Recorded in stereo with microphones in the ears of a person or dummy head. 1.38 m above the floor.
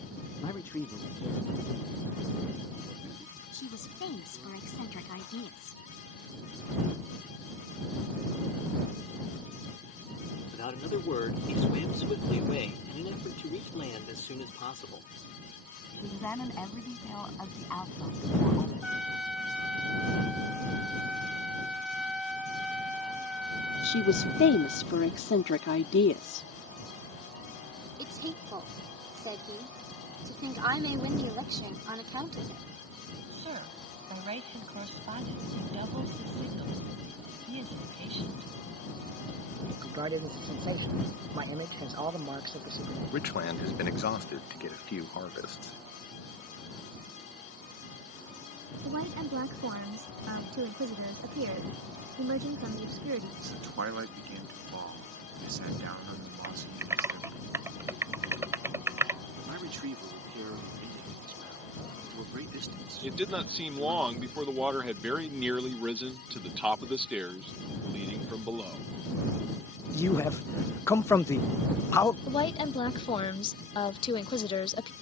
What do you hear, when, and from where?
0.4 s a man speaking: 35° left (ahead or behind); by 4.5 s 25° right (ahead or behind)
3.5 s a woman speaking: 70° left (ahead or behind)
10.5 s a man speaking: 45° left (ahead or behind)
15.9 s a woman speaking: 15° left (ahead or behind)
18.8 s a trumpet: centre (ahead or behind)
23.8 s a woman speaking: 70° left (ahead or behind)
28.0 s a woman speaking: 25° right (ahead or behind)
33.3 s a woman speaking: 35° right (ahead or behind)
39.7 s a man speaking: 25° right (ahead or behind)
43.1 s a man speaking: 60° left (ahead or behind)
48.9 s a woman speaking: 85° right
53.4 s a man speaking: 85° right
56.4 s typing on a keyboard: 15° right (ahead or behind)
59.5 s a man speaking: 85° right
63.0 s a man speaking: 10° right (ahead or behind)
69.9 s a man speaking: 15° left (ahead or behind)
72.3 s a woman speaking: 30° left (ahead or behind)